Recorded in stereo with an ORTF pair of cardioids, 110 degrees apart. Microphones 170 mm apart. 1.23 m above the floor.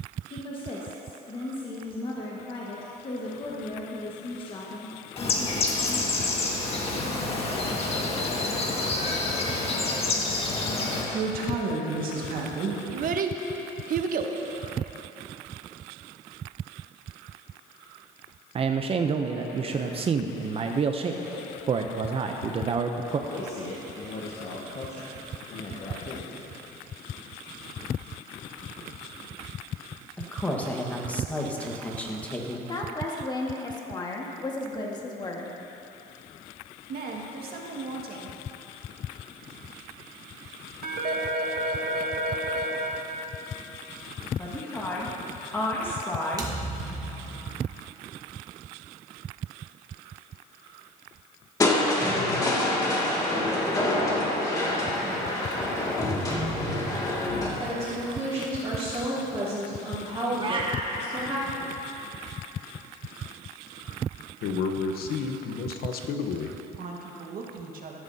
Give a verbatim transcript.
He persists, then sees his mother in private, kills a courtier who is eavesdropping. So tired, Missus Hadley. Ready? Here we go. I am ashamed only that you should have seen me in my real shape, for it was I who devoured the corpse. Of course, I had not the slightest intention of taking... Southwest Wind, Esquire, was as good as his word. Men, there's something wanting. twenty-five, I spy. They were received most hospitably. On to look at each other.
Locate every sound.
0.3 s a woman speaking: 30° left, 1.4 m
5.2 s a bird: 35° left, 1.7 m
11.1 s a woman speaking: 65° right, 1.7 m
12.9 s a child speaking: 55° right, 1.0 m
18.6 s a man speaking: 35° right, 0.5 m
23.3 s a man speaking: 40° left, 1.5 m
30.2 s a woman speaking: 10° left, 1.3 m
32.7 s a woman speaking: 25° left, 1.6 m
36.9 s a woman speaking: 65° right, 1.7 m
40.8 s a phone ringing: 65° right, 1.4 m
44.4 s a woman speaking: 15° left, 1.6 m
46.4 s a thud: 25° right, 1.7 m
51.6 s crushing: 20° left, 2 m
57.6 s a woman speaking: 20° right, 3 m
60.4 s a cat meowing: 30° right, 1.3 m
64.4 s a man speaking: 65° left, 0.9 m
66.8 s a woman speaking: 60° right, 1.3 m